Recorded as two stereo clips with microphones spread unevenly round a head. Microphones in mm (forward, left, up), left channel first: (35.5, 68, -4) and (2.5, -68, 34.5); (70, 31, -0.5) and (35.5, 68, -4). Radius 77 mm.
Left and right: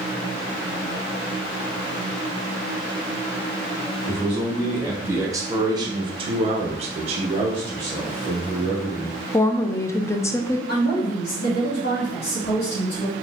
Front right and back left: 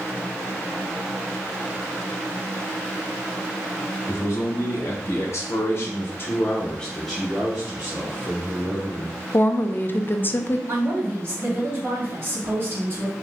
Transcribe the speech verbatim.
It was only at the expiration of two hours that she roused herself from her reverie. Formerly, it had been simply... On one of these, the village bonfest supposed him to have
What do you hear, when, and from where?
4.1 s a man speaking: 20° right, 1.8 m; by 9.2 s straight behind, 1.6 m
9.3 s a woman speaking: 5° left, 0.5 m
10.7 s a woman speaking: 95° left, 1.6 m